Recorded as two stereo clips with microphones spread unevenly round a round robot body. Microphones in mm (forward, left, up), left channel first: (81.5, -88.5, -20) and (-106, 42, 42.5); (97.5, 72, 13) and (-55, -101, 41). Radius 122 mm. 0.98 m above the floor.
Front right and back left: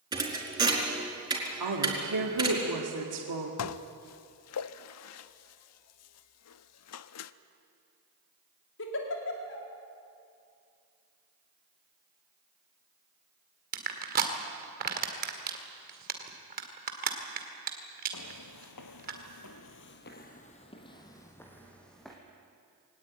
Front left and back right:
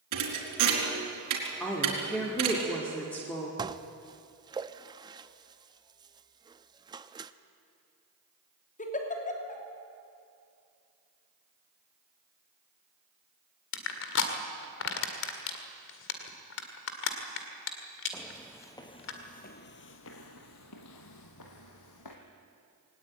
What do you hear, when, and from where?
0.1 s a thud: 145° right, 4 m
1.6 s a woman speaking: 130° left, 2.5 m
3.6 s dishes clattering: 60° right, 0.6 m
8.8 s a giggle: 5° right, 3 m
13.7 s crushing: 90° left, 1.9 m
18.1 s footsteps: 45° right, 2 m; by 22.2 s 60° left, 3 m